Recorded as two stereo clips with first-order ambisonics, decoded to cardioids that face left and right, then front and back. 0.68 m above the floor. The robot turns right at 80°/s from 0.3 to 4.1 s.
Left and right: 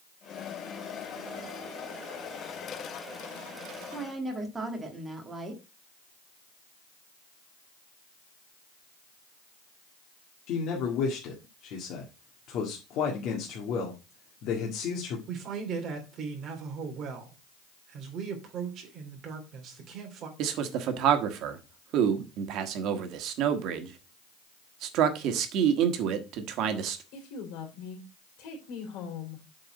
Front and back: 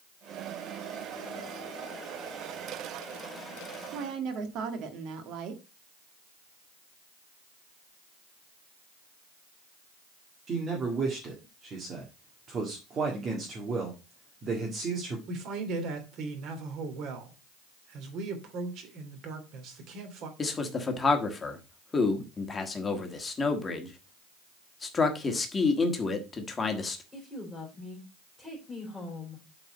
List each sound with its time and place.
3.9 s a woman speaking: straight behind, 1.6 m; by 5.6 s 165° right, 1.6 m
10.5 s a man speaking: 120° left, 1.6 m
15.3 s a man speaking: 140° right, 2.5 m
20.4 s a man speaking: 70° right, 1.3 m
27.1 s a woman speaking: 95° left, 3 m